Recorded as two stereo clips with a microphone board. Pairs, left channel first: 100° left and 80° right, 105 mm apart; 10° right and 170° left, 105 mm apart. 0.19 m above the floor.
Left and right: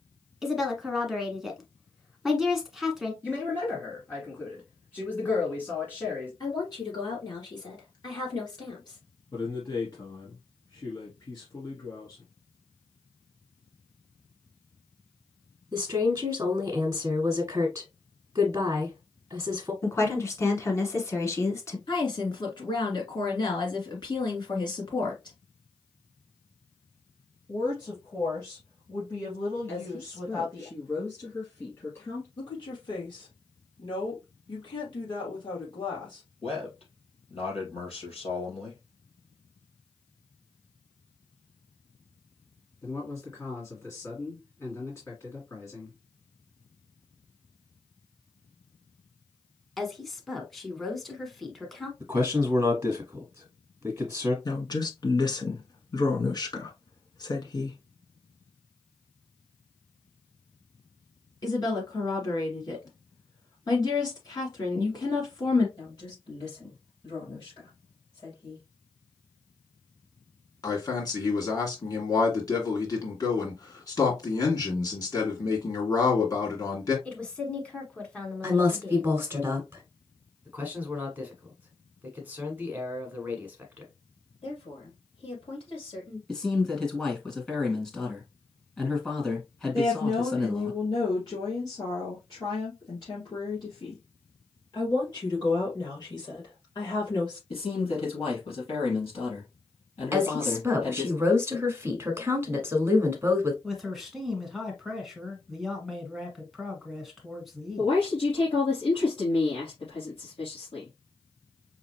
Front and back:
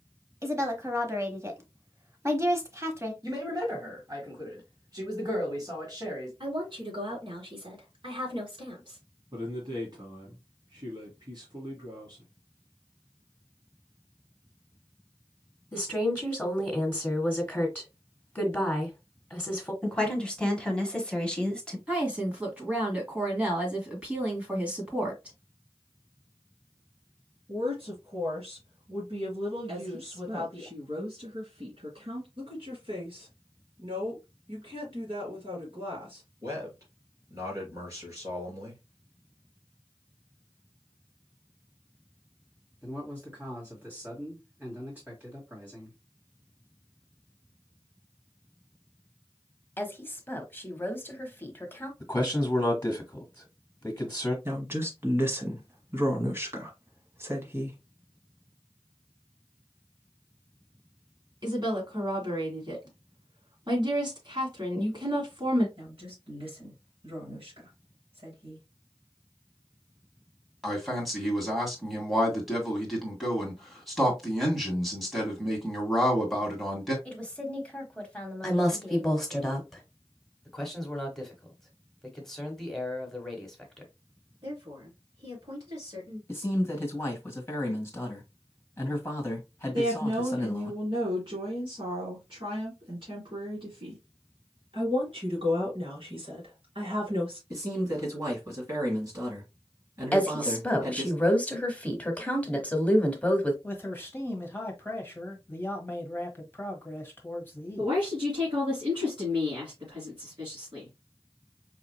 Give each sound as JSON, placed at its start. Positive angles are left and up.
{"t": 0.4, "sound": "a woman speaking", "azimuth_deg": -160, "distance_m": 1.1}
{"t": 3.2, "sound": "a man speaking", "azimuth_deg": 155, "distance_m": 1.8}
{"t": 6.4, "sound": "a woman speaking", "azimuth_deg": 140, "distance_m": 2.5}
{"t": 9.3, "sound": "a man speaking", "azimuth_deg": 135, "distance_m": 1.7}
{"t": 15.7, "sound": "a woman speaking", "azimuth_deg": -65, "distance_m": 1.4}
{"t": 19.8, "sound": "a woman speaking", "azimuth_deg": 65, "distance_m": 1.4}
{"t": 21.9, "sound": "a woman speaking", "azimuth_deg": 95, "distance_m": 1.8}
{"t": 27.5, "sound": "a woman speaking", "azimuth_deg": 150, "distance_m": 3.0}
{"t": 29.7, "sound": "a woman speaking", "azimuth_deg": 160, "distance_m": 3.0}
{"t": 32.4, "sound": "a woman speaking", "azimuth_deg": 140, "distance_m": 3.5}
{"t": 36.4, "sound": "a man speaking", "azimuth_deg": 115, "distance_m": 3.0}
{"t": 42.8, "sound": "a man speaking", "azimuth_deg": 115, "distance_m": 1.8}
{"t": 49.8, "sound": "a woman speaking", "azimuth_deg": 15, "distance_m": 1.0}
{"t": 52.0, "sound": "a man speaking", "azimuth_deg": -40, "distance_m": 1.3}
{"t": 54.5, "sound": "a woman speaking", "azimuth_deg": 115, "distance_m": 1.3}
{"t": 61.4, "sound": "a woman speaking", "azimuth_deg": 135, "distance_m": 2.5}
{"t": 65.8, "sound": "a woman speaking", "azimuth_deg": 145, "distance_m": 4.0}
{"t": 70.6, "sound": "a man speaking", "azimuth_deg": 80, "distance_m": 1.9}
{"t": 77.0, "sound": "a woman speaking", "azimuth_deg": 45, "distance_m": 1.2}
{"t": 78.4, "sound": "a woman speaking", "azimuth_deg": -90, "distance_m": 1.4}
{"t": 80.5, "sound": "a man speaking", "azimuth_deg": -90, "distance_m": 1.3}
{"t": 84.4, "sound": "a woman speaking", "azimuth_deg": 120, "distance_m": 3.5}
{"t": 86.3, "sound": "a man speaking", "azimuth_deg": 20, "distance_m": 1.7}
{"t": 89.7, "sound": "a woman speaking", "azimuth_deg": 140, "distance_m": 2.5}
{"t": 94.7, "sound": "a woman speaking", "azimuth_deg": 145, "distance_m": 3.5}
{"t": 97.5, "sound": "a man speaking", "azimuth_deg": 115, "distance_m": 4.0}
{"t": 100.1, "sound": "a woman speaking", "azimuth_deg": -70, "distance_m": 1.1}
{"t": 103.6, "sound": "a man speaking", "azimuth_deg": 5, "distance_m": 1.4}
{"t": 107.8, "sound": "a woman speaking", "azimuth_deg": 130, "distance_m": 3.0}